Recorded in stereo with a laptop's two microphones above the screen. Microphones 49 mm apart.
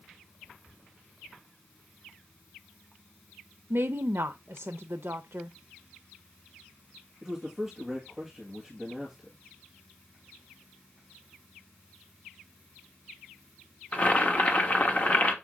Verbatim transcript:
Maybe not, assented the doctor. It was the first direct question which had been asked him.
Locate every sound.
3.7 s a woman speaking: 65° right (ahead or behind), 0.6 m
7.2 s a man speaking: 10° right (ahead or behind), 1.5 m
13.9 s boiling: 35° left (ahead or behind), 1.0 m